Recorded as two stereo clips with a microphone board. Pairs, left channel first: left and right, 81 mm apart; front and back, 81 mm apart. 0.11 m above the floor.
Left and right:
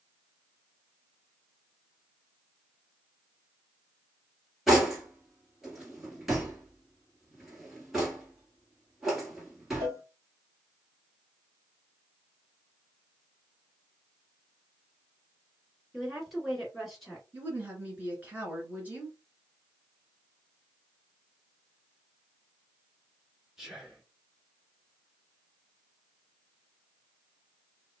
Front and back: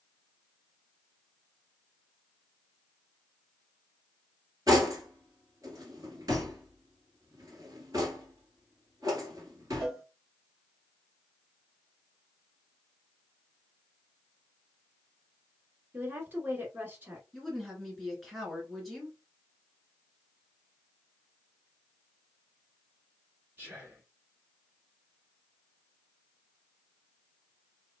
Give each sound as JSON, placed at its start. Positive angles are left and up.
{"t": 4.7, "sound": "cutlery clinking", "azimuth_deg": -175, "distance_m": 1.4}
{"t": 9.8, "sound": "a cowbell", "azimuth_deg": 110, "distance_m": 1.1}
{"t": 15.9, "sound": "a woman speaking", "azimuth_deg": -175, "distance_m": 1.5}
{"t": 17.3, "sound": "a woman speaking", "azimuth_deg": -85, "distance_m": 1.2}
{"t": 23.6, "sound": "whispering", "azimuth_deg": -170, "distance_m": 1.1}